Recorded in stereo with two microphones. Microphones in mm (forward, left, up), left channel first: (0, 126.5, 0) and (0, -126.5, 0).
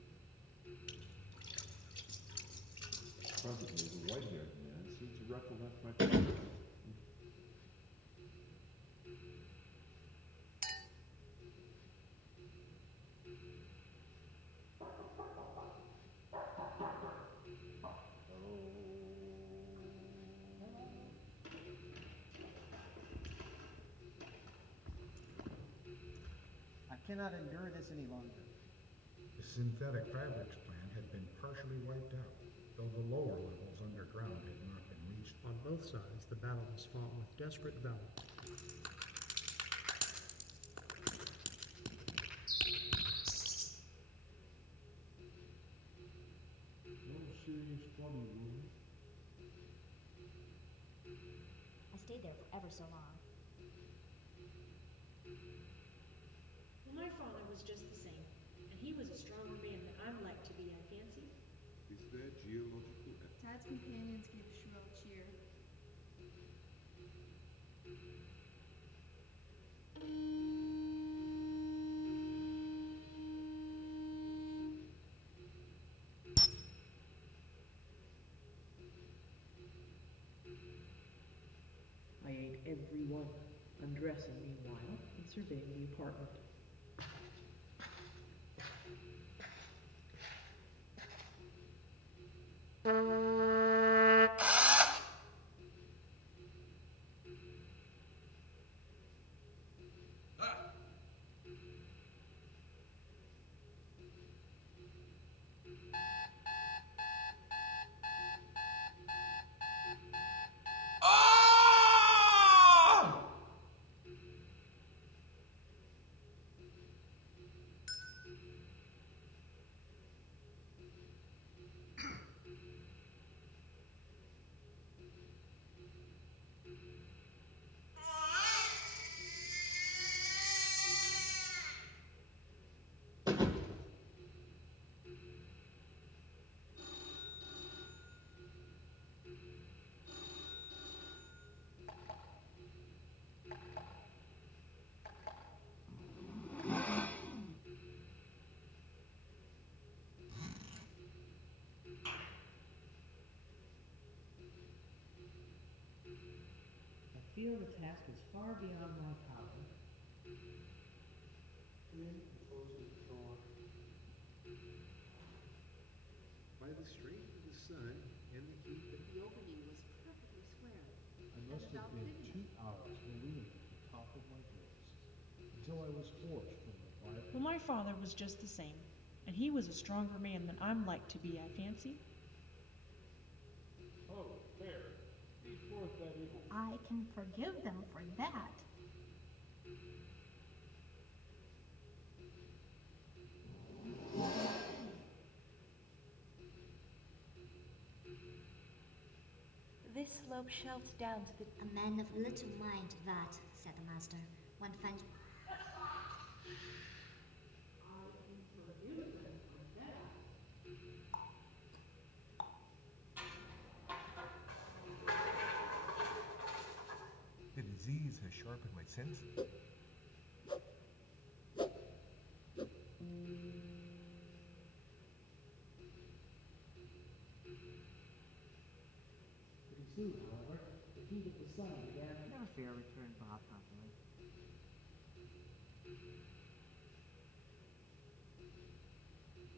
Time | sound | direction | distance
0.9 | a splash | 75° left (ahead or behind) | 2.5 m
3.4 | a man speaking | 15° right (ahead or behind) | 3.5 m
6.0 | a thud | 50° right (ahead or behind) | 2 m
10.6 | a clink | 35° right (ahead or behind) | 0.7 m
14.8 | knocking | 25° right (ahead or behind) | 6.5 m
18.2 | singing | 30° right (ahead or behind) | 4.5 m
21.2 | a squeak | 65° right (ahead or behind) | 6.5 m
26.9 | a man speaking | 10° right (ahead or behind) | 1.4 m
29.4 | a man speaking | 60° right (ahead or behind) | 2.5 m
35.4 | a man speaking | 65° left (ahead or behind) | 2.5 m
38.2 | a crack | 75° right (ahead or behind) | 3.5 m
42.5 | a bird | 35° right (ahead or behind) | 1.3 m
47.0 | a man speaking | 70° right (ahead or behind) | 3.5 m
51.9 | a woman speaking | 25° left (ahead or behind) | 1.3 m
56.9 | a woman speaking | 65° right (ahead or behind) | 5.5 m
61.9 | a man speaking | 60° left (ahead or behind) | 2.5 m
63.4 | a woman speaking | 45° left (ahead or behind) | 2 m
70.0 | a violin | 70° left (ahead or behind) | 1.3 m
76.4 | a camera shutter | 15° left (ahead or behind) | 0.8 m
82.2 | a woman speaking | 50° left (ahead or behind) | 4 m
87.0 | footsteps | 60° right (ahead or behind) | 5 m
92.8 | a trumpet | 40° right (ahead or behind) | 0.8 m
94.4 | a drill | 5° right (ahead or behind) | 1.6 m
100.4 | a shout | 50° left (ahead or behind) | 1.9 m
105.9 | an alarm clock | 30° left (ahead or behind) | 0.6 m
111.0 | a scream | 25° right (ahead or behind) | 1.6 m
117.9 | a bell | 70° left (ahead or behind) | 2.5 m
122.0 | a cough | 45° right (ahead or behind) | 1.9 m
128.0 | a baby crying | 60° right (ahead or behind) | 7.5 m
133.3 | a thud | 15° right (ahead or behind) | 2.5 m
136.8 | a phone ringing | 65° right (ahead or behind) | 4 m
141.9 | an alarm clock | 40° left (ahead or behind) | 6.5 m
145.9 | a zipper | 5° left (ahead or behind) | 0.5 m
150.3 | a zipper | 20° right (ahead or behind) | 1.7 m
152.1 | a clap | 80° right | 4 m
157.1 | a man speaking | 75° right (ahead or behind) | 4.5 m
161.9 | a drawer | 20° right (ahead or behind) | 7 m
166.6 | a man speaking | 65° right (ahead or behind) | 3 m
169.1 | a woman speaking | 60° right (ahead or behind) | 3 m
171.3 | a man speaking | 25° right (ahead or behind) | 2 m
177.3 | a woman speaking | 25° left (ahead or behind) | 1.1 m
184.1 | a man speaking | 5° right (ahead or behind) | 6.5 m
186.5 | a woman speaking | 10° right (ahead or behind) | 1.8 m
193.4 | a zipper | 35° left (ahead or behind) | 6 m
199.8 | a woman speaking | 5° right (ahead or behind) | 1.1 m
201.6 | a woman speaking | 40° right (ahead or behind) | 1.7 m
205.1 | a cough | 25° left (ahead or behind) | 8.5 m
207.8 | a woman speaking | 65° right (ahead or behind) | 10 m
211.1 | a running tap | 50° left (ahead or behind) | 1.1 m
213.2 | scissors | 5° right (ahead or behind) | 6 m
214.5 | a rattle | 75° left (ahead or behind) | 9.5 m
217.6 | a man speaking | 10° left (ahead or behind) | 1.1 m
219.4 | a whoosh | 20° left (ahead or behind) | 0.8 m
223.0 | a guitar | 20° left (ahead or behind) | 7.5 m
229.7 | a man speaking | 30° left (ahead or behind) | 7.5 m
232.3 | a man speaking | 15° right (ahead or behind) | 1.5 m